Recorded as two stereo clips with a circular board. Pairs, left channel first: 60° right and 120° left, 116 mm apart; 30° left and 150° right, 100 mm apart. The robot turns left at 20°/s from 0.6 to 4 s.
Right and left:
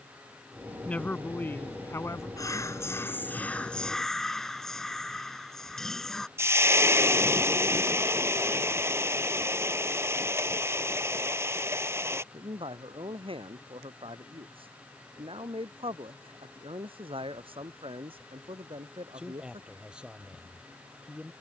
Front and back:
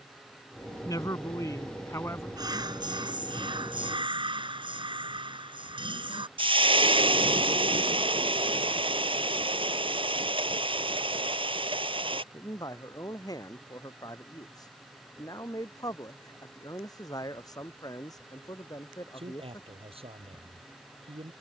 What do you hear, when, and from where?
0.8 s a man speaking: 15° left; by 2.3 s 15° right
2.4 s whispering: 115° right; by 6.3 s 145° right
6.4 s frying: 175° right
12.3 s a man speaking: 80° left
19.1 s a man speaking: 160° right